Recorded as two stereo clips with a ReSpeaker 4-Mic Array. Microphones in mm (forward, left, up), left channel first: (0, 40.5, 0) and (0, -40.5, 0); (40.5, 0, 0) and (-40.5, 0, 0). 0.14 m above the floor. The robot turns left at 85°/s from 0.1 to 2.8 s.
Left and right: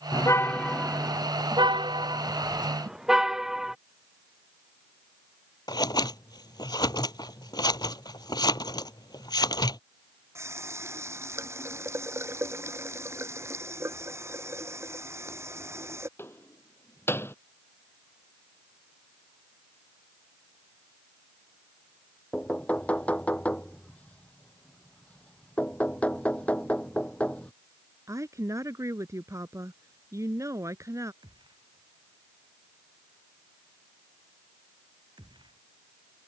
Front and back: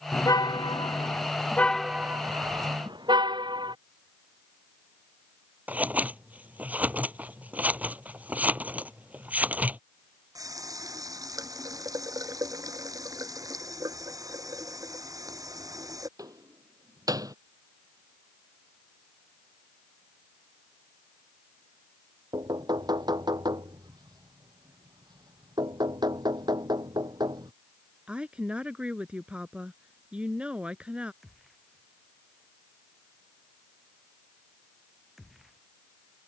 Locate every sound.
0.1 s a car horn: 55° left; by 3.8 s 175° right
5.7 s scissors: 110° left
10.3 s a running tap: 145° right
16.2 s a door slam: 150° left
22.3 s knocking: 160° left
28.1 s a woman speaking: 110° right
31.2 s a gunshot: 90° right